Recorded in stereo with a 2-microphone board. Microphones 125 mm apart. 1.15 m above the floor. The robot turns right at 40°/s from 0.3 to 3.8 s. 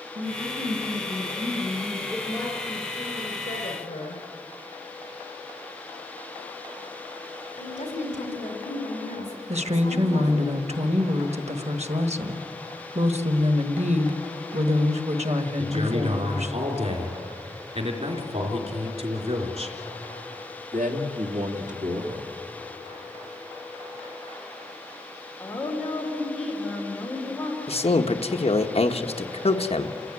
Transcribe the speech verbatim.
The stranger learned about twenty words at the first lesson. Most of them, indeed, were those which I had before. He journeyed on all day, and at nightfall he came to a village. Then he wanted to go away. Oh no, he seemed particularly anxious to coax him.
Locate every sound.
0.1 s a woman speaking: 85° right, 9.5 m; by 2.0 s 15° right, 9.5 m
2.1 s a woman speaking: straight ahead, 4 m; by 4.2 s 70° left, 4 m
7.6 s a woman speaking: 55° left (ahead or behind), 5 m
9.5 s a woman speaking: 60° right (ahead or behind), 1.4 m
15.6 s a man speaking: 60° right (ahead or behind), 4 m
20.7 s a man speaking: 85° right, 2 m
25.4 s a woman speaking: 5° left (ahead or behind), 3.5 m
27.7 s a man speaking: 50° left (ahead or behind), 1.2 m